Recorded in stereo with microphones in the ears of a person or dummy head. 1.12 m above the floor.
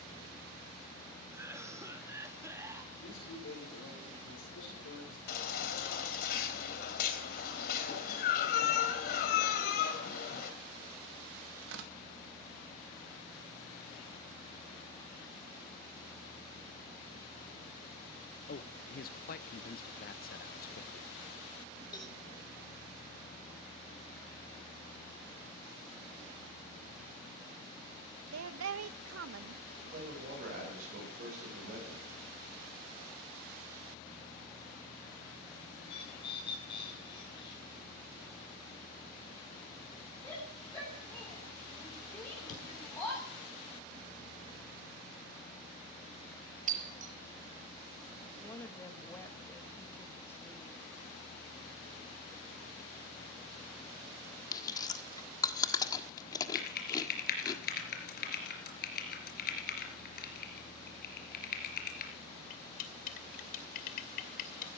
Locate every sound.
1.3 s a cough: 15° right (ahead or behind), 1.9 m
3.0 s a man speaking: 90° left, 8.5 m
5.3 s a baby crying: 65° left (ahead or behind), 2.5 m
11.6 s tearing paper: 65° right (ahead or behind), 1.7 m
18.5 s a man speaking: 45° left (ahead or behind), 0.8 m
21.9 s a cowbell: 20° left (ahead or behind), 2.5 m
28.3 s a woman speaking: 75° right (ahead or behind), 0.7 m
29.8 s a man speaking: 50° right (ahead or behind), 6 m
35.8 s a bird: 35° left (ahead or behind), 7 m
40.2 s a shout: 10° left (ahead or behind), 3 m
42.5 s a thud: 55° left (ahead or behind), 6.5 m
46.7 s breaking glass: 45° right (ahead or behind), 4.5 m
48.4 s a woman speaking: 15° left (ahead or behind), 1.4 m
54.5 s chewing: 25° left (ahead or behind), 1.3 m
56.5 s typing on a keyboard: 60° left (ahead or behind), 4 m
62.5 s cutlery clinking: 45° left (ahead or behind), 0.9 m